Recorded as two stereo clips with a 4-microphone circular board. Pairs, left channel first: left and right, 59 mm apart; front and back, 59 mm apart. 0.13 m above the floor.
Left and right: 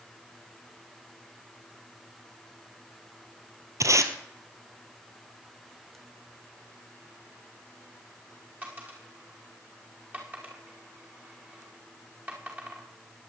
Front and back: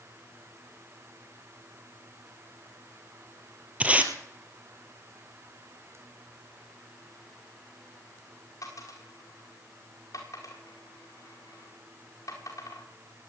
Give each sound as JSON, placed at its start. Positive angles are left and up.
{"t": 3.8, "sound": "tape being pulled", "azimuth_deg": -115, "distance_m": 1.6}
{"t": 8.6, "sound": "a dropped coin", "azimuth_deg": -30, "distance_m": 5.5}